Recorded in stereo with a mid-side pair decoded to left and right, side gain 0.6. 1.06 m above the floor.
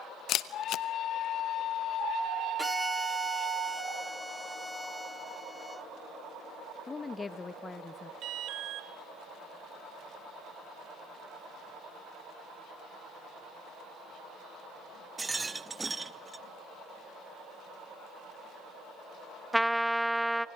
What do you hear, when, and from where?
0.3 s a camera shutter: 60° left, 0.9 m
2.6 s a violin: 5° left, 0.9 m
6.9 s a woman speaking: 25° left, 0.8 m
8.2 s an alarm: 60° right, 1.6 m
15.2 s a rattle: 15° right, 0.7 m
19.5 s a trumpet: straight ahead, 0.7 m